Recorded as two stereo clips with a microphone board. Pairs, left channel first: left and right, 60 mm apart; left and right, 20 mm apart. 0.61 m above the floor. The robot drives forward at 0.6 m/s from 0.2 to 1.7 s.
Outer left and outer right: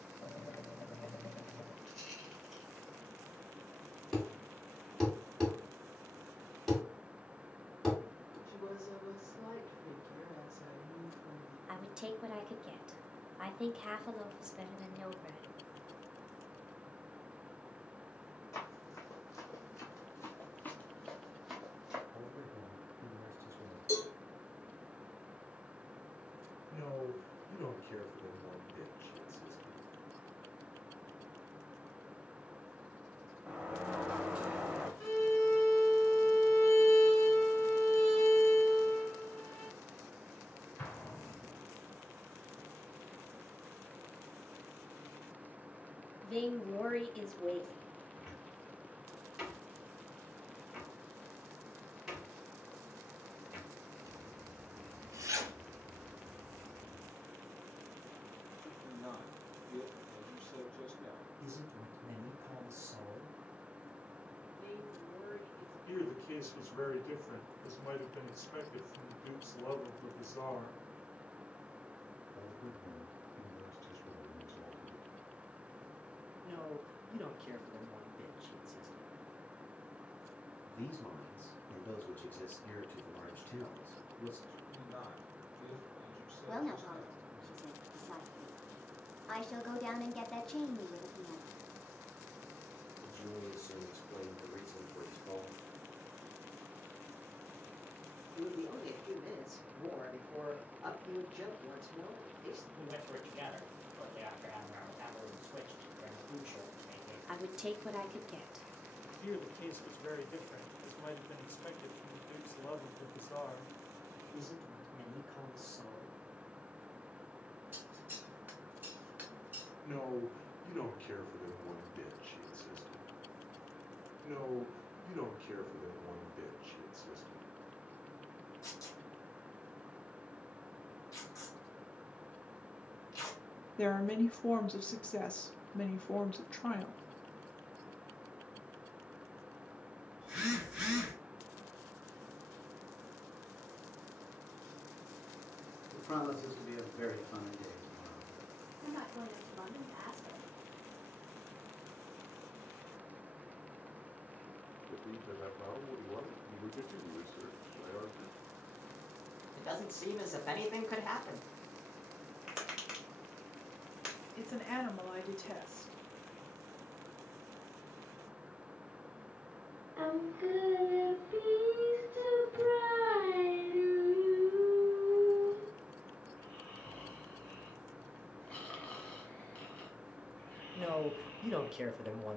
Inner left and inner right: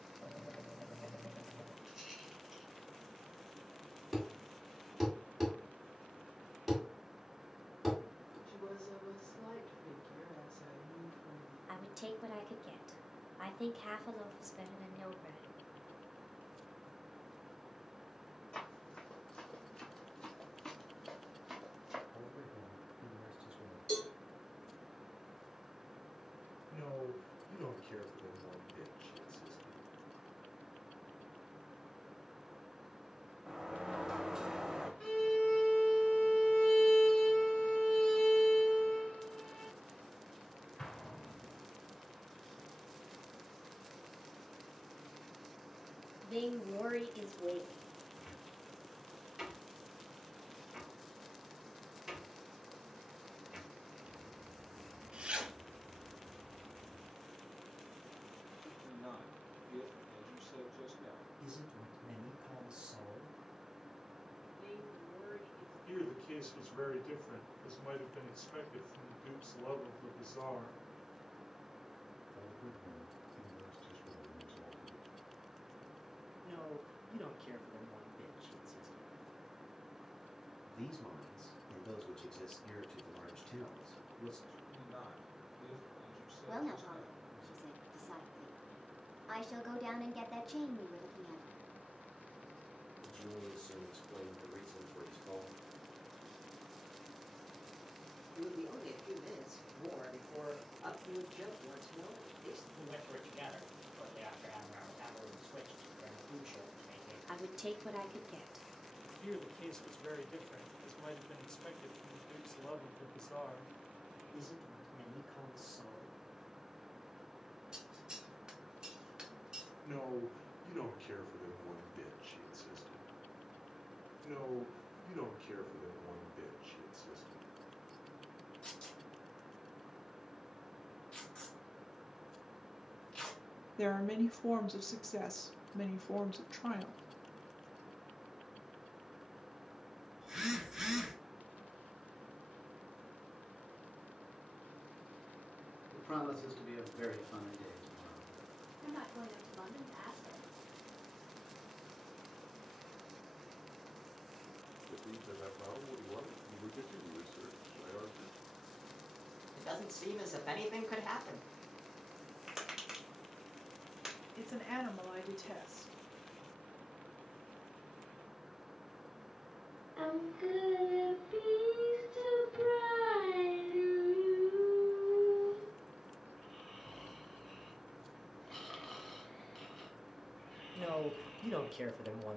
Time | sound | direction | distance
1.9 | a rattle | 5° right (ahead or behind) | 2.5 m
4.1 | a thud | 5° left (ahead or behind) | 2 m
8.4 | a woman speaking | 50° left (ahead or behind) | 1.6 m
11.7 | a woman speaking | 15° right (ahead or behind) | 0.6 m
18.5 | running footsteps | 65° left (ahead or behind) | 2.0 m
22.1 | a man speaking | 45° right (ahead or behind) | 1.3 m
23.9 | a cowbell | 50° left (ahead or behind) | 1.9 m
26.7 | a man speaking | 45° left (ahead or behind) | 1.0 m
33.5 | a sliding door | 20° right (ahead or behind) | 0.8 m
35.0 | a violin | 70° left (ahead or behind) | 3 m
40.8 | an explosion | 40° left (ahead or behind) | 1.3 m
46.2 | a woman speaking | 15° left (ahead or behind) | 0.9 m
48.1 | a cupboard door | 10° right (ahead or behind) | 1.8 m
54.0 | a zipper | 60° right (ahead or behind) | 1.1 m
58.6 | a man speaking | 15° left (ahead or behind) | 0.9 m
61.4 | a man speaking | 45° right (ahead or behind) | 1.5 m
64.5 | a woman speaking | 35° left (ahead or behind) | 1.1 m
65.8 | a man speaking | 55° left (ahead or behind) | 1.8 m
72.3 | a man speaking | 65° left (ahead or behind) | 2.5 m
76.4 | a man speaking | 10° right (ahead or behind) | 0.6 m
80.7 | a man speaking | 30° left (ahead or behind) | 1.2 m
84.5 | a man speaking | 10° left (ahead or behind) | 1.8 m
86.5 | a woman speaking | 5° left (ahead or behind) | 0.8 m
93.0 | a man speaking | 60° left (ahead or behind) | 2.5 m
98.3 | a man speaking | 5° right (ahead or behind) | 1.1 m
102.8 | a man speaking | 15° right (ahead or behind) | 1.3 m
107.3 | a woman speaking | 10° right (ahead or behind) | 0.6 m
109.2 | a man speaking | 30° left (ahead or behind) | 0.7 m
114.3 | a man speaking | 5° left (ahead or behind) | 1.8 m
117.7 | scissors | 35° right (ahead or behind) | 1.1 m
119.8 | a man speaking | 20° left (ahead or behind) | 1.1 m
124.2 | a man speaking | 15° right (ahead or behind) | 1.3 m
128.6 | tearing paper | 70° left (ahead or behind) | 1.6 m
133.8 | a woman speaking | 20° left (ahead or behind) | 0.6 m
140.2 | a phone buzzing | 15° right (ahead or behind) | 1.1 m
145.9 | a man speaking | 45° left (ahead or behind) | 1.7 m
148.8 | a woman speaking | 40° right (ahead or behind) | 1.2 m
154.9 | a man speaking | 45° left (ahead or behind) | 1.4 m
159.6 | a man speaking | 35° left (ahead or behind) | 1.4 m
162.5 | tapping | 10° right (ahead or behind) | 1.6 m
164.4 | a woman speaking | 10° left (ahead or behind) | 0.9 m
170.0 | singing | 30° right (ahead or behind) | 0.7 m
176.3 | snoring | 20° left (ahead or behind) | 1.1 m
180.8 | a man speaking | 10° right (ahead or behind) | 0.6 m